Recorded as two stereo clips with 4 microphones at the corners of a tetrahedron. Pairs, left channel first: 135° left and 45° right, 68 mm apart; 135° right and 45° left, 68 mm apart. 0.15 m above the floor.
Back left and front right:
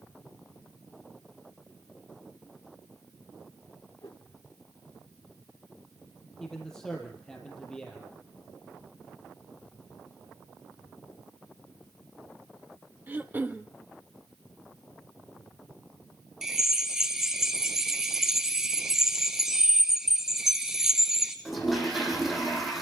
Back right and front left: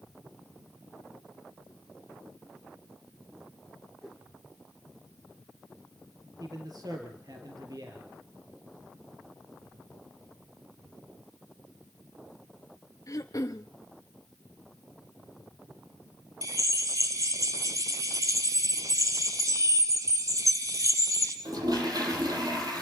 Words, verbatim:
Even the servant happened to be out.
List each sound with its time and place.
4.0 s a whoosh: 135° left, 3 m
6.4 s a man speaking: 55° left, 3.5 m
13.1 s throat clearing: 105° right, 0.9 m
16.4 s a drill: 35° left, 1.7 m
21.4 s a toilet flushing: 45° left, 5 m